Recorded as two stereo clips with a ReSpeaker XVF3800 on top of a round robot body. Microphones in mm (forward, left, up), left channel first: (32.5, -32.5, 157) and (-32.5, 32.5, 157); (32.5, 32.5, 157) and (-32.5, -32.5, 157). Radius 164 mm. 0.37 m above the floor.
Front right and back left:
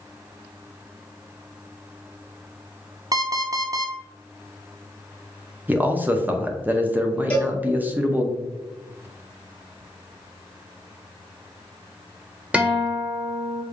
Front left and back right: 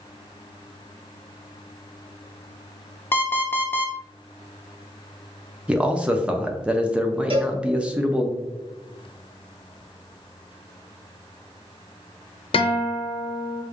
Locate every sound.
3.1 s an alarm clock: 105° left, 0.8 m
5.7 s a man speaking: 165° left, 0.8 m
7.3 s a cowbell: 120° right, 1.2 m
12.5 s a guitar: 60° left, 0.8 m